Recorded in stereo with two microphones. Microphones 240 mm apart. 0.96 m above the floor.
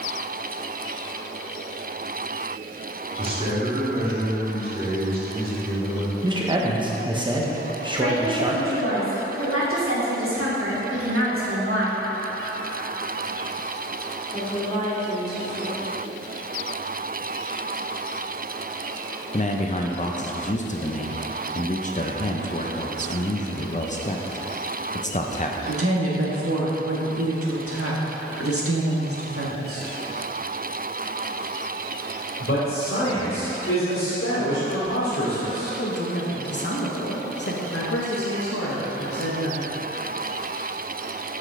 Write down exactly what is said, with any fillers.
Mister Evans, I said, short and sharp. It left a sense of discomfort, but we cannot explain why. It will lie The man behind the boxes was used to the name and reached out a hand toward what was unusually well stepped. It stopped happening. Pretend it went forward when we needed to attack. It is still in his defense. But science is established preposterousness. Said the records is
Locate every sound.
3.2 s a man speaking: 25° right (ahead or behind), 2.0 m
6.2 s a man speaking: 20° right (ahead or behind), 1.0 m
8.0 s a woman speaking: 65° right (ahead or behind), 2 m
14.3 s a woman speaking: 15° left (ahead or behind), 2 m
19.3 s a man speaking: 30° left (ahead or behind), 0.5 m
25.7 s a woman speaking: 70° right (ahead or behind), 1.2 m
32.4 s a man speaking: 60° left (ahead or behind), 2.5 m
35.8 s a woman speaking: 50° left (ahead or behind), 1.0 m
37.7 s a man speaking: 75° left (ahead or behind), 1.0 m